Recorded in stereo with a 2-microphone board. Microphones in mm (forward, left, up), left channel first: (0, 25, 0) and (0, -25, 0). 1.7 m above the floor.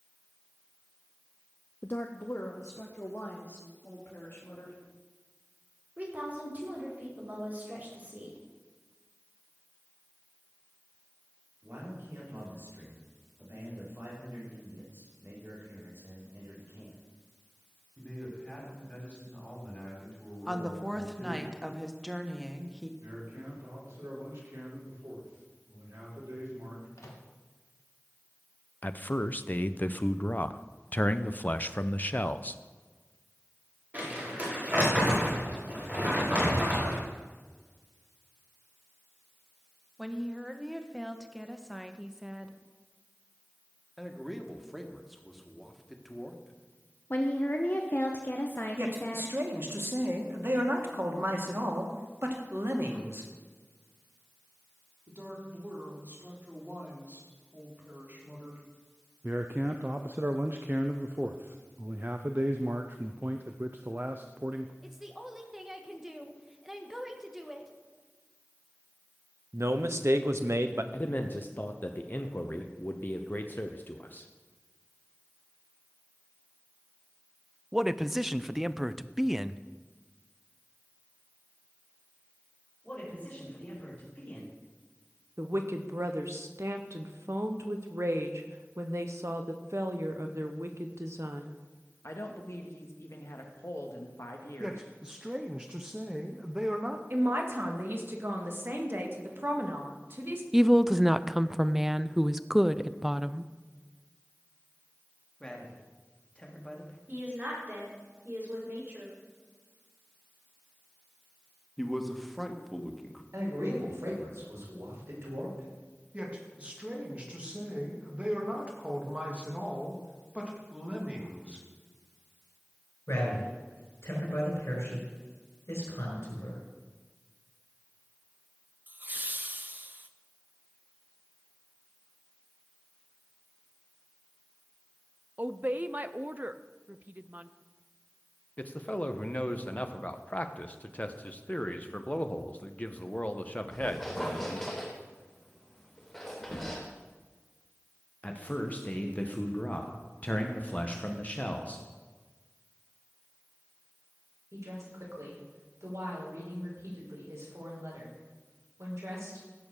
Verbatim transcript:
The dark blur of the spectral lines in Old Parish muttered. Three thousand two hundred feet below us stretched the sea. Why don't you camp on the stream? A band of five hundred Indians made their appearance and entered camp. He made a patent medicine almanac into a On the fourth night of his journeying, he Mayor Camp, Officer of Lunch Camp, the fourth. Only half a day's march. At first, they ate the food raw, tearing the flesh from the shells. When he heard we had failed to get a sight, he said, An agreeable fragrance was wafted toward them. When he heard we had failed to get a sight, he said, It's strange to say, they are not called mice at all, but lemmings. The dark blur of the spectral lines, Old Parish muttered. We are camped opposite our lunch cairn of the fourth, only half a day's march from the point at which the last porting... It's the only thing I can do, and I'm going to do it. No mistake was made, but Adeimantus thought that the inquiry would be of great service to us. What a position for the Emperor to be in! What a position for the Emperor to be in! The wicked brothers stamped and foamed with rage when they saw the failure of their wicked design. I don't believe he's even had a cold in five years. Yet, strange to say, they are not... In my time, they used to go on the same day to the promenade. To these... Evil does not come from man who is good at bottom. Rather, tempered by the... He is not dead. He is with nature. He was a frightful-looking creature. An agreeable fragrance was wafted toward them. Yet, strange to say, they are not called mice at all, but lemmings. Rather, tempered by the parachute, is clown to bird. Obey my order, repeated Munn. It's the fellow who knows enough about practice to test his theories for blowholes that gives the world a shove ahead. At first, they ate the food raw, tearing the flesh from the shells. He dressed quickly, the while reading repeatedly his foreign letter. When dressed,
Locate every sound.
1.8 s a woman speaking: 35° left (ahead or behind), 0.5 m; by 4.8 s 65° left (ahead or behind), 4 m
6.0 s a woman speaking: 35° right (ahead or behind), 4.5 m
11.6 s a man speaking: 60° right (ahead or behind), 5.5 m
18.0 s a man speaking: 25° left (ahead or behind), 5 m
20.5 s a woman speaking: 10° right (ahead or behind), 1.4 m
23.0 s a man speaking: 80° right, 5 m
27.0 s a microwave: 80° left, 1.8 m
28.8 s a man speaking: 35° left (ahead or behind), 0.5 m
33.9 s crumpling: 40° right (ahead or behind), 5 m
40.0 s a woman speaking: 10° right (ahead or behind), 1.2 m
44.0 s a man speaking: centre (ahead or behind), 1.5 m
47.1 s a woman speaking: 40° left (ahead or behind), 0.9 m
48.8 s a man speaking: 55° right (ahead or behind), 2.0 m
55.1 s a woman speaking: 45° right (ahead or behind), 4 m
59.2 s a man speaking: 45° right (ahead or behind), 0.6 m
64.8 s a woman speaking: 10° right (ahead or behind), 1.7 m
69.5 s a man speaking: 65° right (ahead or behind), 1.0 m
70.9 s a man speaking: 40° left (ahead or behind), 0.9 m
77.7 s a man speaking: 5° right (ahead or behind), 0.5 m
82.8 s a man speaking: 35° left (ahead or behind), 5.5 m
85.4 s a woman speaking: 70° right (ahead or behind), 1.1 m
92.0 s a woman speaking: 70° left (ahead or behind), 1.9 m
94.6 s a man speaking: 20° right (ahead or behind), 0.8 m
97.1 s a man speaking: 50° right (ahead or behind), 1.9 m
100.5 s a woman speaking: 10° right (ahead or behind), 0.5 m
105.4 s a man speaking: 20° left (ahead or behind), 2.5 m
107.1 s a woman speaking: 45° right (ahead or behind), 5.5 m
111.8 s a man speaking: centre (ahead or behind), 1.5 m
113.3 s a man speaking: 80° right, 5 m
116.1 s a man speaking: 25° right (ahead or behind), 3 m
123.1 s a man speaking: 65° left (ahead or behind), 5.5 m
128.9 s laughter: 35° right (ahead or behind), 0.9 m
135.4 s a woman speaking: 35° right (ahead or behind), 0.6 m
138.6 s a man speaking: 30° left (ahead or behind), 1.0 m
143.7 s a squeak: 10° left (ahead or behind), 3.5 m
148.2 s a man speaking: 30° left (ahead or behind), 1.2 m
154.5 s a woman speaking: 80° right, 5.5 m